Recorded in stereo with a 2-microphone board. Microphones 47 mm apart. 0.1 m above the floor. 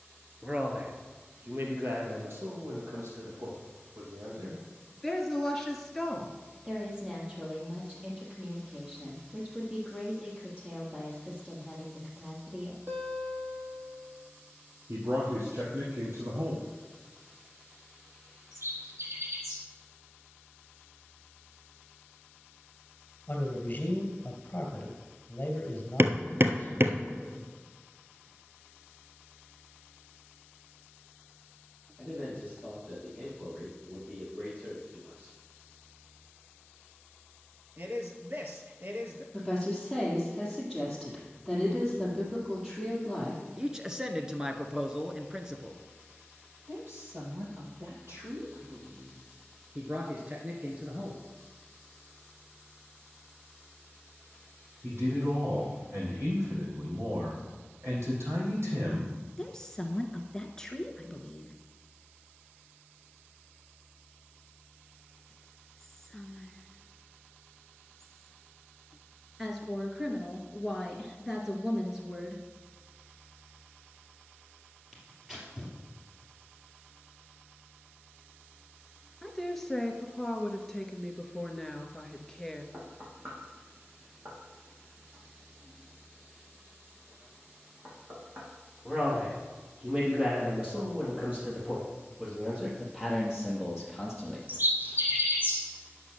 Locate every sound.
0.4 s a man speaking: 20° right (ahead or behind), 1.5 m; by 4.6 s 75° right (ahead or behind), 5 m
5.0 s a woman speaking: centre (ahead or behind), 1.8 m
6.7 s a woman speaking: 20° right (ahead or behind), 3 m
12.9 s a guitar: 55° right (ahead or behind), 2 m
14.9 s a man speaking: 65° right (ahead or behind), 2.5 m
18.5 s a bird: 60° right (ahead or behind), 2 m
23.3 s a man speaking: 35° left (ahead or behind), 2 m
26.0 s hammering: 55° right (ahead or behind), 1.1 m
32.0 s a man speaking: 40° right (ahead or behind), 6 m
37.8 s a man speaking: 45° right (ahead or behind), 2 m
39.3 s a woman speaking: 10° right (ahead or behind), 3 m
43.6 s a man speaking: 15° right (ahead or behind), 1.1 m
46.7 s a woman speaking: 65° right (ahead or behind), 4 m
49.8 s a man speaking: 35° right (ahead or behind), 1.8 m
54.8 s a man speaking: 70° right (ahead or behind), 4.5 m
59.4 s a woman speaking: 15° left (ahead or behind), 1.1 m
65.8 s whispering: 5° left (ahead or behind), 1.1 m
69.4 s a woman speaking: 10° right (ahead or behind), 1.7 m
74.9 s tearing paper: 10° right (ahead or behind), 2.5 m
79.2 s a woman speaking: 5° left (ahead or behind), 1.3 m
82.7 s knocking: 40° right (ahead or behind), 5 m
88.8 s a man speaking: 25° right (ahead or behind), 3.5 m
92.8 s a man speaking: 15° right (ahead or behind), 2.5 m
94.5 s a bird: 50° right (ahead or behind), 3 m